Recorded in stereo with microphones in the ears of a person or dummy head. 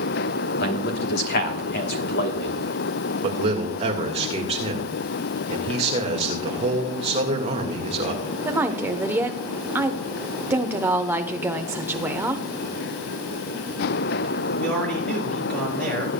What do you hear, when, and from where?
0.6 s a man speaking: 55° left (ahead or behind), 1.3 m
3.2 s a man speaking: 35° right (ahead or behind), 1.8 m
8.4 s a woman speaking: 10° right (ahead or behind), 0.9 m
14.6 s a man speaking: 10° left (ahead or behind), 4 m